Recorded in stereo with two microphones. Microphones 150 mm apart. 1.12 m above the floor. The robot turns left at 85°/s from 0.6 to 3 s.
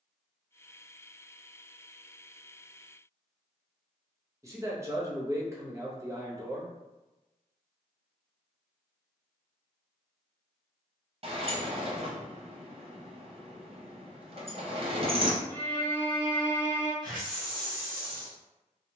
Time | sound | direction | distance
4.4 | a man speaking | 20° right (ahead or behind) | 1.1 m
11.2 | a sliding door | 45° right (ahead or behind) | 0.7 m
15.5 | a violin | 15° left (ahead or behind) | 1.2 m
17.0 | a hiss | 30° left (ahead or behind) | 1.5 m